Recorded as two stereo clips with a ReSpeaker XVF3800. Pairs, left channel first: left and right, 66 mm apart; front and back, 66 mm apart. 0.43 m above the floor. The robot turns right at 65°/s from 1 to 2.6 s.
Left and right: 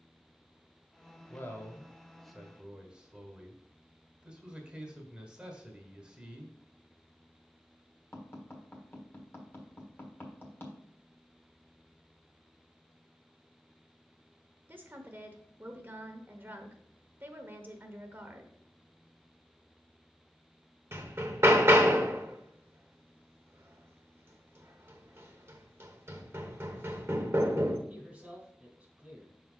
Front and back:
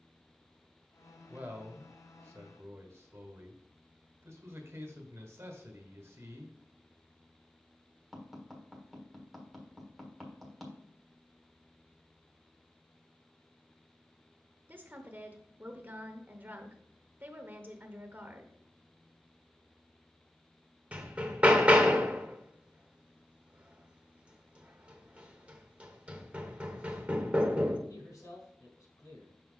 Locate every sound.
1.3 s a man speaking: 115° left, 1.4 m; by 6.5 s 160° right, 1.4 m
8.1 s tapping: 85° left, 1.4 m
14.7 s a woman speaking: 135° right, 1.0 m
20.9 s hammering: 120° right, 0.9 m
27.9 s a man speaking: 15° right, 3.5 m